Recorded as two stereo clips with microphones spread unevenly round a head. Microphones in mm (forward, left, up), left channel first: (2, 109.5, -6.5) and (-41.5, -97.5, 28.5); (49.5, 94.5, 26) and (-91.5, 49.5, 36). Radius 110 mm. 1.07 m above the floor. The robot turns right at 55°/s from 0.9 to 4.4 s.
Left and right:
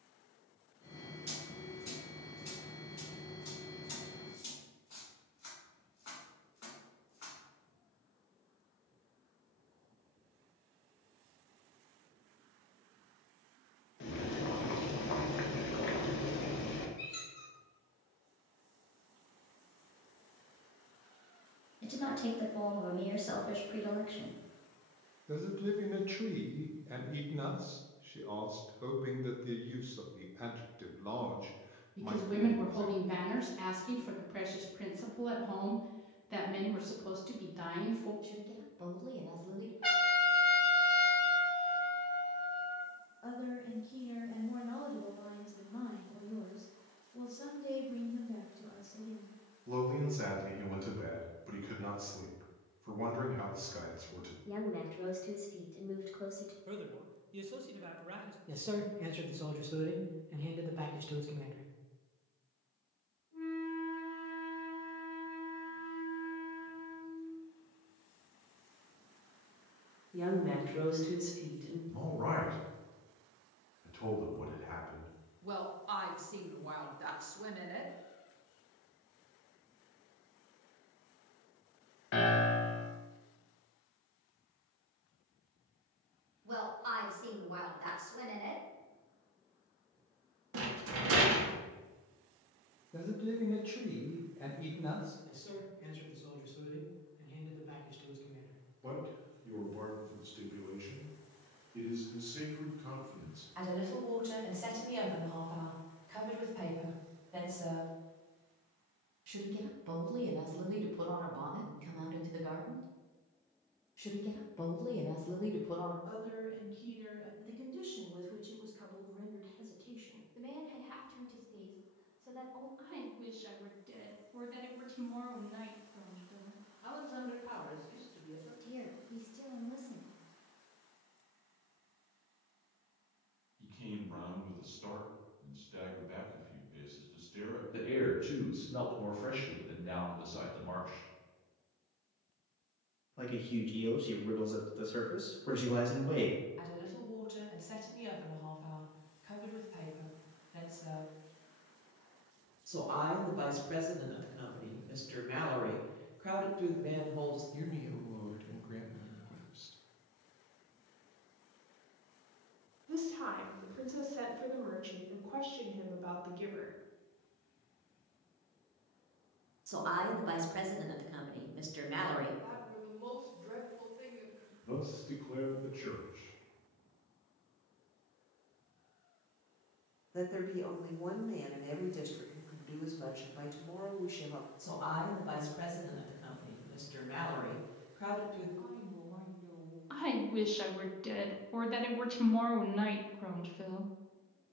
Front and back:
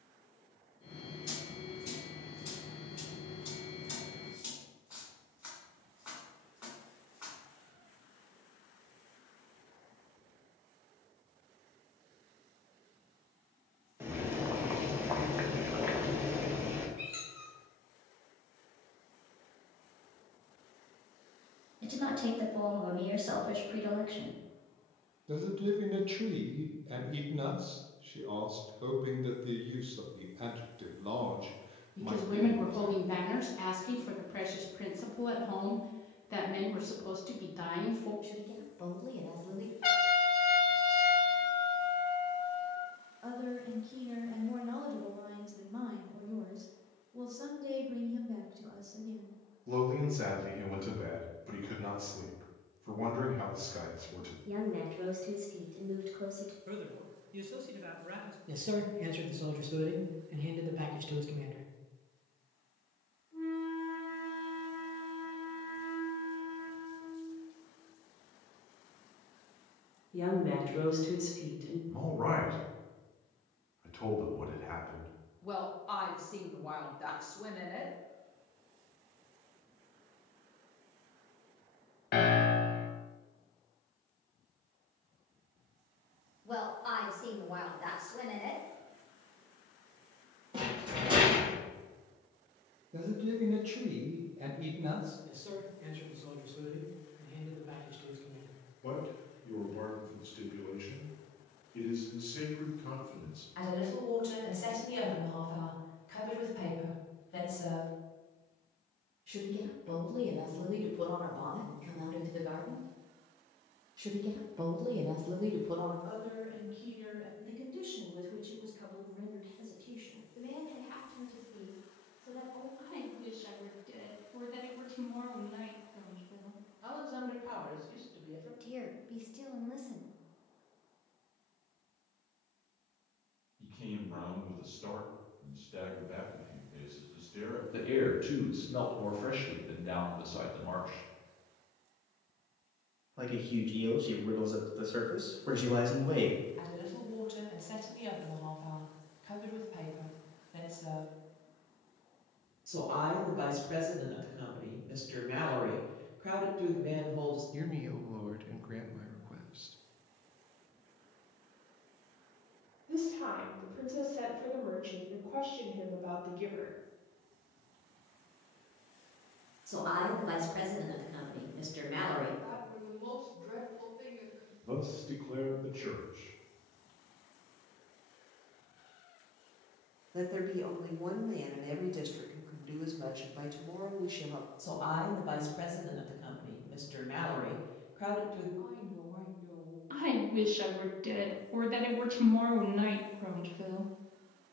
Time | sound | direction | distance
1.3 | a dropped coin | 55° right | 1.6 m
14.0 | boiling | 120° left | 0.6 m
17.0 | a squeak | 120° left | 1.2 m
21.8 | a woman speaking | 140° left | 1.0 m
25.3 | a man speaking | 170° left | 0.5 m
32.0 | a woman speaking | 10° left | 0.7 m
38.2 | a woman speaking | 35° right | 0.7 m
39.8 | a trumpet | 10° left | 1.3 m
43.2 | a woman speaking | 135° left | 0.9 m
49.7 | a man speaking | 155° right | 1.1 m
54.5 | a woman speaking | 155° left | 0.5 m
56.7 | a man speaking | 170° right | 0.5 m
58.5 | a man speaking | 170° left | 0.6 m
63.3 | a flute | 130° left | 2.0 m
70.1 | a woman speaking | 10° right | 1.2 m
71.9 | a man speaking | 95° left | 1.4 m
75.4 | a woman speaking | 65° right | 0.6 m
82.1 | a piano | 35° left | 0.7 m
86.5 | a woman speaking | 70° right | 1.1 m
90.5 | a rattle | 105° right | 0.7 m
92.9 | a man speaking | 155° left | 0.6 m
95.2 | a man speaking | 120° left | 1.3 m
98.8 | a man speaking | 25° right | 1.2 m
103.5 | a woman speaking | 20° right | 1.6 m
109.3 | a woman speaking | 100° right | 0.5 m
114.0 | a woman speaking | 140° left | 0.5 m
116.0 | a woman speaking | 120° left | 1.4 m
117.4 | a woman speaking | 170° left | 1.7 m
120.3 | a woman speaking | 15° right | 1.2 m
122.8 | a woman speaking | 50° right | 0.9 m
126.8 | a woman speaking | 135° left | 1.5 m
128.6 | a woman speaking | 115° left | 0.7 m
133.6 | a man speaking | 80° right | 1.2 m
137.7 | a man speaking | 45° left | 0.7 m
143.2 | a man speaking | 135° left | 0.9 m
146.6 | a woman speaking | 75° left | 1.0 m
152.7 | a woman speaking | 155° right | 1.0 m
157.5 | a man speaking | 115° left | 0.5 m
162.9 | a woman speaking | 130° right | 0.8 m
169.7 | a woman speaking | 135° right | 0.7 m
172.4 | a woman speaking | 175° left | 1.1 m
174.6 | a man speaking | 130° left | 0.7 m
180.1 | a woman speaking | 140° left | 0.7 m
184.6 | a woman speaking | 75° left | 1.0 m
188.6 | a woman speaking | 10° right | 0.9 m
189.9 | a woman speaking | 160° left | 0.7 m